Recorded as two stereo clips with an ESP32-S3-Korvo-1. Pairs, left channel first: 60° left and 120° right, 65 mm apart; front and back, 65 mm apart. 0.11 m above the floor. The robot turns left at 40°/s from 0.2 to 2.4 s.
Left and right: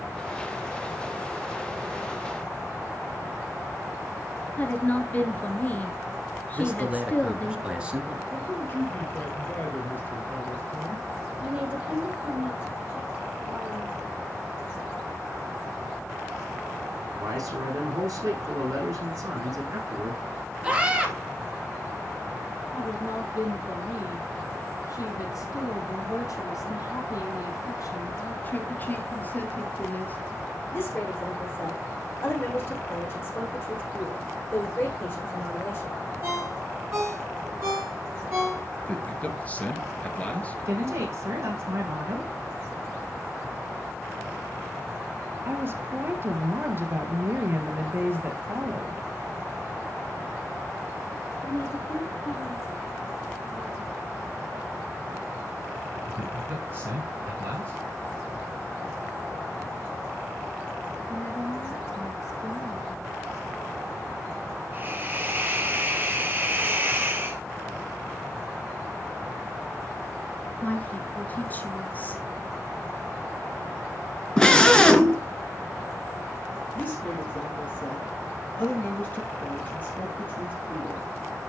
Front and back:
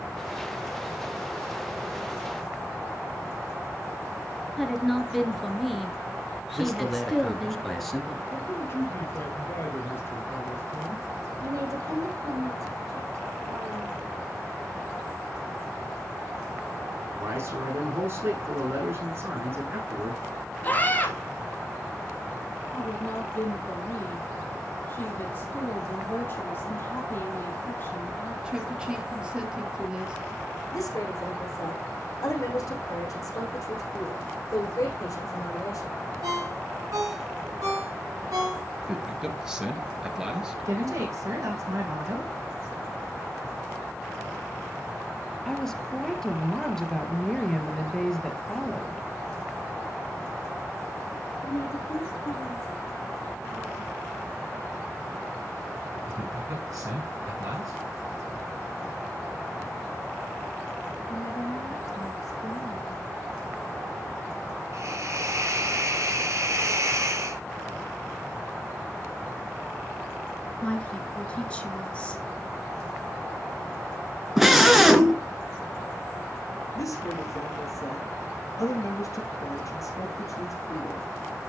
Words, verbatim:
Had it not been for me, she This had delay still been accomplished by a killed. simple What would you do for a provider, mister Eggleston? When a dependent commits hot violence against a spouse. Viceroy then holds sleep for the letters and signs, and afterward, Had it not been for me, she had still been virtuous and happy in the affection of Trippichi consenting to this. This great example said, other members took courage and spoke the truth freely, though with great patience and moderation. They picked up the scent at last? Give and take, sir. That's my motto. I was quite alarmed about Miriam in the days that followed. When a dependent commits hot violence against a spouse. They picked up the scent at last? Nevermore tells Gwen. My flick will teach you this. This great example said, other members took courage and spoke the truth freely,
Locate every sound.
4.6 s a woman speaking: 90° left, 1.3 m
6.6 s a man speaking: 80° right, 1.4 m
8.3 s a man speaking: 20° left, 1.9 m
11.4 s a woman speaking: straight behind, 4 m
17.1 s a man speaking: 140° right, 6 m
20.6 s a scream: 50° right, 1.9 m
22.7 s a woman speaking: 50° left, 3.5 m
28.4 s a woman speaking: 110° left, 1.9 m
30.7 s a woman speaking: 15° left, 5.5 m
36.2 s a ringtone: 170° right, 4.5 m
38.8 s a man speaking: 110° left, 1.8 m
40.6 s a woman speaking: 160° right, 4.5 m
45.5 s a woman speaking: 80° right, 1.6 m
51.4 s a woman speaking: 30° left, 3 m
56.1 s a man speaking: 170° right, 6.5 m
61.1 s a woman speaking: 25° left, 5 m
64.7 s a hiss: 170° right, 1.9 m
70.6 s a woman speaking: 50° left, 1.4 m
74.4 s a scream: 105° left, 1.4 m
76.8 s a woman speaking: 5° left, 3 m